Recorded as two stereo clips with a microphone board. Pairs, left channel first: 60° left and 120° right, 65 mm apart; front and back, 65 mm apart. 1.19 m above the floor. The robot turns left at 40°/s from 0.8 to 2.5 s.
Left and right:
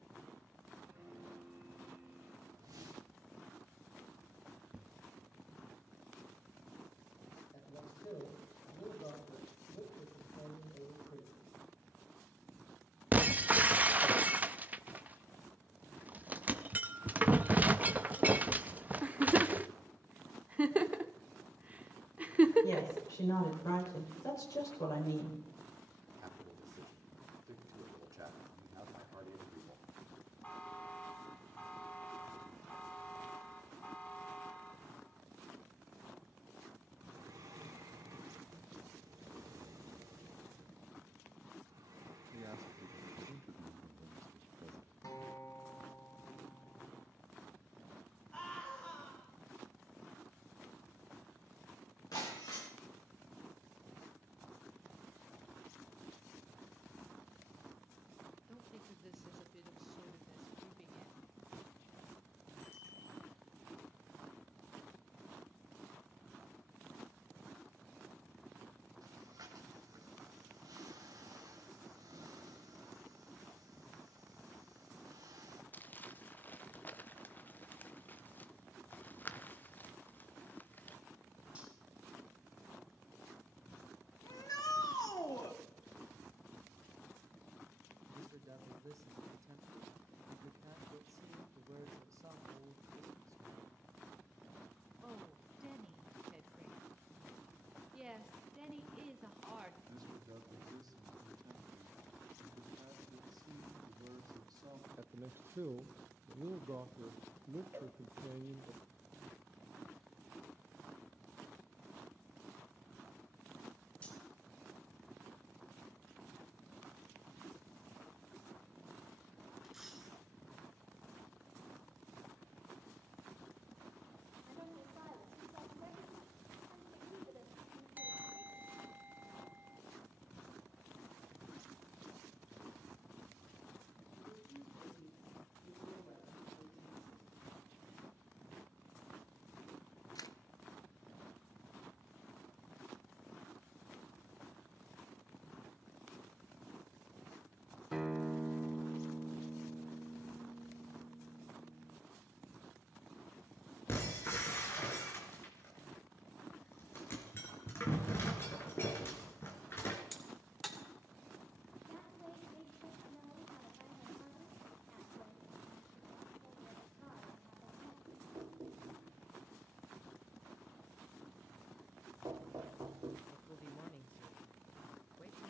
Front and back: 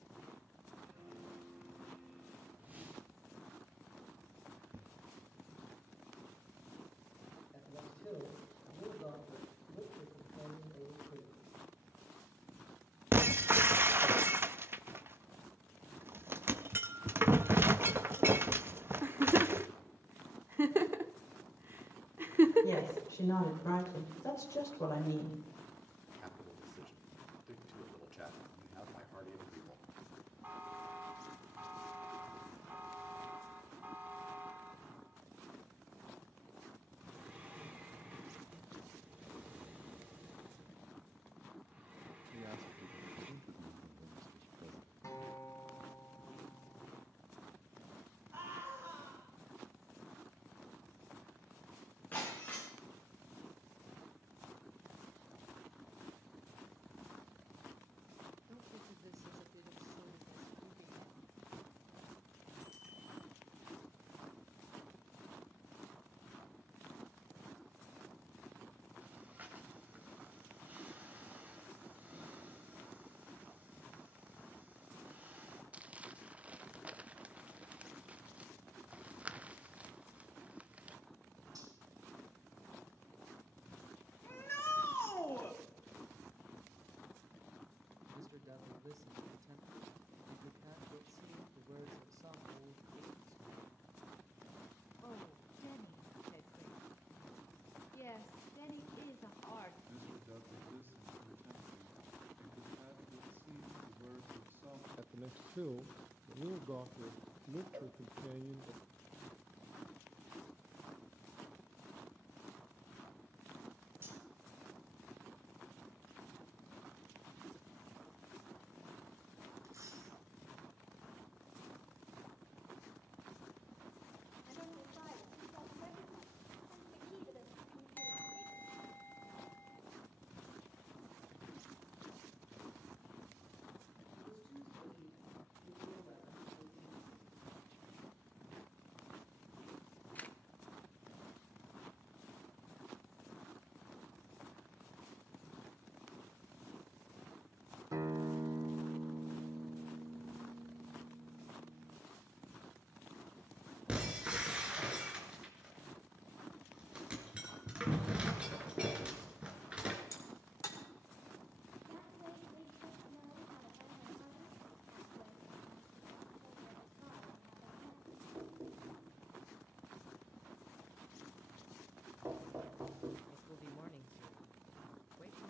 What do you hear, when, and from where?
0.9 s a guitar: 170° right, 4.5 m; by 2.4 s 130° left, 4.5 m
2.5 s a whoosh: 115° right, 3 m
4.7 s an explosion: 175° left, 0.7 m
7.5 s a man speaking: 70° left, 7 m
13.1 s breaking glass: 170° right, 0.6 m
19.0 s a giggle: 170° right, 0.9 m
22.6 s a woman speaking: 35° left, 6 m
26.1 s a man speaking: 95° right, 3 m
30.4 s a buzzer: 120° left, 2 m
37.0 s breathing: 115° right, 3 m
42.3 s a man speaking: 160° right, 1.2 m
45.0 s a guitar: 35° left, 2 m
48.3 s a scream: 130° left, 6.5 m
52.1 s breaking glass: 60° left, 5.5 m
58.5 s a woman speaking: 150° left, 1.3 m
62.6 s a bicycle bell: 100° left, 7.5 m
69.0 s breathing: 120° right, 2.5 m
75.7 s crumpling: 115° left, 0.5 m
81.5 s cutlery clinking: 165° left, 6.5 m
84.2 s a shout: 50° left, 2.5 m
88.1 s a man speaking: 155° right, 1.5 m
95.0 s a woman speaking: 45° right, 1.7 m
99.8 s a man speaking: 125° right, 2 m
105.0 s a man speaking: 125° right, 0.5 m
107.7 s a cowbell: 175° right, 1.1 m
114.0 s cutlery clinking: 130° left, 2.5 m
119.6 s a dropped coin: 155° left, 2 m
124.5 s a woman speaking: 85° right, 3.5 m
128.0 s a bell: 60° right, 0.6 m
134.1 s a man speaking: 70° left, 8 m
140.2 s a camera shutter: 65° left, 0.6 m
147.9 s a guitar: 155° left, 0.9 m
153.9 s breaking glass: 105° left, 3.5 m
160.1 s a crack: 30° right, 3 m
161.8 s a woman speaking: 145° left, 4 m
168.1 s knocking: 130° right, 0.5 m
173.3 s a man speaking: 30° left, 0.6 m